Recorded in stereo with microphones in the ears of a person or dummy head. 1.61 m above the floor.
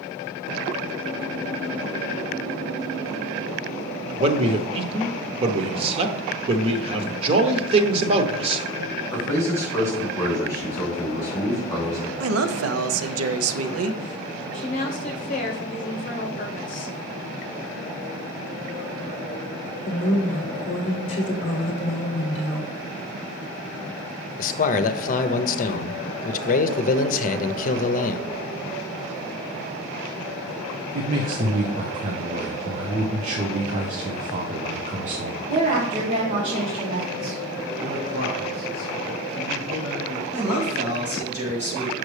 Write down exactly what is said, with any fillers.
When we have eaten, when we have slept, when we have jolly things about us. Her face expressed the pleasure she took in the smooth powers. I love fowl, said Jerry sweetly. She now stood fair for his infernal purpose. The moonlight poured into the broad long window. The squire let fly one stone, which grazed the villain's head and killed the lamb. It makes them weep by candlelight, and I wouldn't show the eyes to your father when it comes to me. Thereafter, Grandma changed her methods. I love fowl, said Jerry sweetly.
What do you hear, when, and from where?
4.1 s a man speaking: 35° right (ahead or behind), 0.9 m
9.1 s a man speaking: 15° left (ahead or behind), 3 m
12.2 s a man speaking: 75° right (ahead or behind), 0.6 m
14.5 s a woman speaking: 40° left (ahead or behind), 1.1 m
19.9 s a woman speaking: 30° left (ahead or behind), 1.1 m
24.4 s a man speaking: 45° left (ahead or behind), 0.6 m
30.9 s a man speaking: 40° right (ahead or behind), 0.8 m
35.5 s a woman speaking: 40° right (ahead or behind), 1.4 m
37.8 s a man speaking: 50° right (ahead or behind), 3 m
40.3 s a man speaking: 40° right (ahead or behind), 2 m